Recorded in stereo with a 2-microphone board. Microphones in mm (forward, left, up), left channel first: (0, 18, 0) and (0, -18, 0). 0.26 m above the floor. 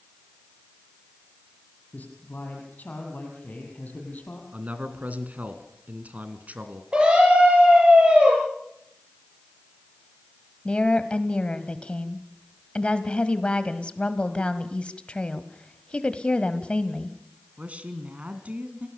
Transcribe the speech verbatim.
This like childlike faith has been responsible. A never-present help in time of trouble. Nearer and nearer they came, and as the heavy wagons rumbled down the east trail, he could hear them plainly. Was she mad, do you think?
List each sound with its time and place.
1.9 s a man speaking: 50° left (ahead or behind), 7 m
4.5 s a man speaking: 45° right (ahead or behind), 2.5 m
6.9 s a scream: 30° right (ahead or behind), 6.5 m
10.7 s a woman speaking: 30° left (ahead or behind), 1.5 m
17.6 s a woman speaking: 40° right (ahead or behind), 2.5 m